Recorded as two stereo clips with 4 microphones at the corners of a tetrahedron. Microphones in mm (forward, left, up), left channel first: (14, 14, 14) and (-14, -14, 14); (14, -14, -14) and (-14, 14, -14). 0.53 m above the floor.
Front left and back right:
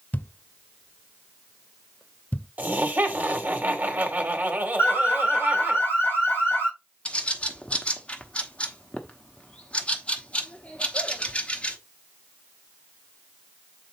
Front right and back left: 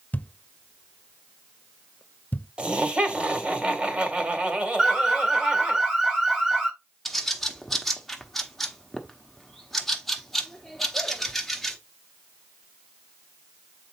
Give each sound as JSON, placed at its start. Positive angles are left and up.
{"t": 0.1, "sound": "a thud", "azimuth_deg": 0, "distance_m": 0.5}
{"t": 2.6, "sound": "laughter", "azimuth_deg": -170, "distance_m": 1.9}
{"t": 4.8, "sound": "an alarm", "azimuth_deg": 60, "distance_m": 4.0}
{"t": 7.0, "sound": "a bird", "azimuth_deg": 30, "distance_m": 1.1}